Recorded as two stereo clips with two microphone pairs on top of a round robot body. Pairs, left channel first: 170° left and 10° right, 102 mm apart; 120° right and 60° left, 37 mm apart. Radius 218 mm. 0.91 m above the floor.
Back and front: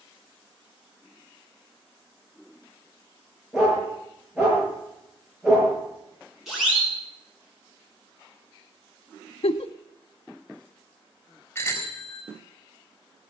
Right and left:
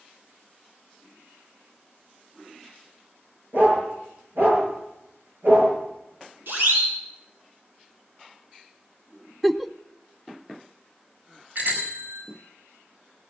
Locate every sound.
3.5 s a dog barking: 65° left, 9 m
6.5 s a siren: 75° left, 4.5 m
9.4 s a giggle: 155° left, 0.5 m
11.6 s a bicycle bell: 100° left, 4.5 m